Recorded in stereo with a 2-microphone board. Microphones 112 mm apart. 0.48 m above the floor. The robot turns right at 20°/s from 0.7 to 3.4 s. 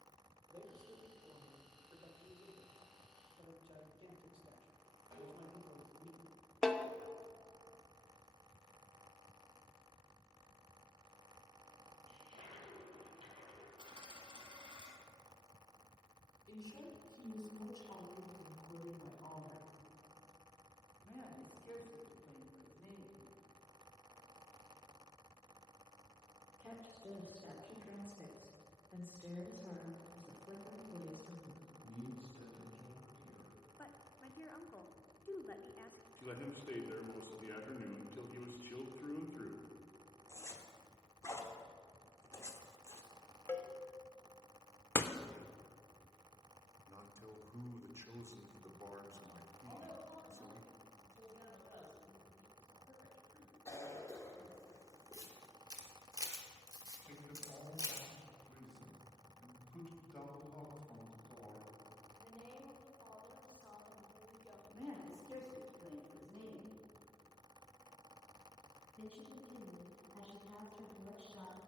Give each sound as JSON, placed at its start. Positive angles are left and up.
{"t": 0.5, "sound": "a man speaking", "azimuth_deg": -140, "distance_m": 1.7}
{"t": 5.1, "sound": "a snare drum", "side_deg": -40, "distance_m": 2.5}
{"t": 6.6, "sound": "a snare drum", "side_deg": 5, "distance_m": 0.5}
{"t": 12.1, "sound": "a toilet flushing", "side_deg": -70, "distance_m": 3.0}
{"t": 13.8, "sound": "a dropped coin", "side_deg": -50, "distance_m": 2.0}
{"t": 16.5, "sound": "a woman speaking", "side_deg": 40, "distance_m": 1.7}
{"t": 21.0, "sound": "a woman speaking", "side_deg": 15, "distance_m": 3.0}
{"t": 26.6, "sound": "a woman speaking", "side_deg": -20, "distance_m": 1.4}
{"t": 31.5, "sound": "a man speaking", "side_deg": -60, "distance_m": 2.5}
{"t": 33.8, "sound": "a woman speaking", "side_deg": 20, "distance_m": 0.8}
{"t": 36.2, "sound": "a man speaking", "side_deg": 20, "distance_m": 0.9}
{"t": 40.3, "sound": "a zipper", "side_deg": 30, "distance_m": 1.2}
{"t": 43.5, "sound": "a cowbell", "side_deg": 20, "distance_m": 0.8}
{"t": 45.0, "sound": "a door slam", "side_deg": 25, "distance_m": 0.5}
{"t": 46.9, "sound": "a man speaking", "side_deg": -25, "distance_m": 1.0}
{"t": 49.7, "sound": "a woman speaking", "side_deg": -25, "distance_m": 3.0}
{"t": 53.6, "sound": "a cough", "side_deg": 30, "distance_m": 1.3}
{"t": 55.1, "sound": "a camera shutter", "side_deg": -30, "distance_m": 1.3}
{"t": 57.0, "sound": "a man speaking", "side_deg": 5, "distance_m": 3.0}
{"t": 62.1, "sound": "a woman speaking", "side_deg": -10, "distance_m": 1.6}
{"t": 64.7, "sound": "a woman speaking", "side_deg": -35, "distance_m": 3.0}
{"t": 69.0, "sound": "a woman speaking", "side_deg": -10, "distance_m": 4.0}